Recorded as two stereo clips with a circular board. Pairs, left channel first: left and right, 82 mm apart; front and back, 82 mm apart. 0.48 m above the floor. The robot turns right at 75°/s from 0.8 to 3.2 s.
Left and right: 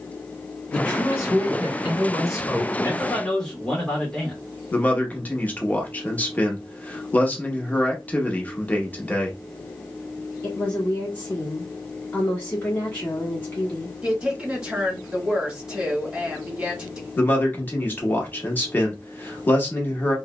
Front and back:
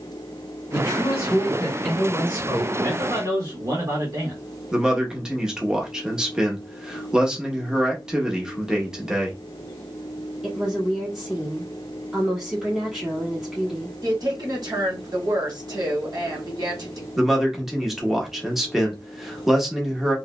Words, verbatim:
The coolest fool that ever once spoke. Everyone knows one about a dance. The mother continues to watch and spin, lessening her activity from day to day. It was a weird scene, almost supernatural in its beauty. He had taken a turn for the worse, too, and began to... The mother continues to watch and spin, lessening her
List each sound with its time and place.
0.7 s a man speaking: 10° left, 2 m; by 2.7 s 150° left, 2 m
2.8 s a man speaking: 140° left, 0.9 m; by 4.4 s 170° left, 0.9 m
4.7 s a man speaking: 115° left, 0.7 m
10.4 s a woman speaking: 110° left, 1.1 m
14.0 s a woman speaking: 165° right, 1.6 m
17.2 s a man speaking: 95° left, 0.9 m